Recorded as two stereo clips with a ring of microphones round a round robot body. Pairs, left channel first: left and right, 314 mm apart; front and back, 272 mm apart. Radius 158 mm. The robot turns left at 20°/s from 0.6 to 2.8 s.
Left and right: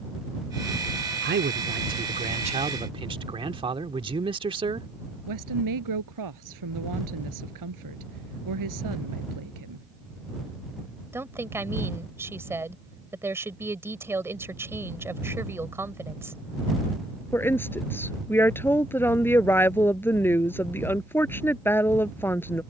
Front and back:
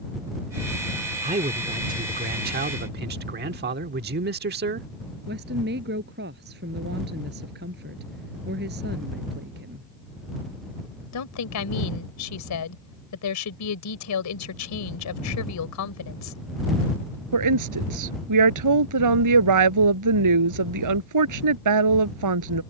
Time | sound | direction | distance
1.2 | a man speaking | 125° right | ?
5.3 | a woman speaking | 120° right | ?
11.1 | a woman speaking | 10° right | ?
17.3 | a woman speaking | 175° left | ?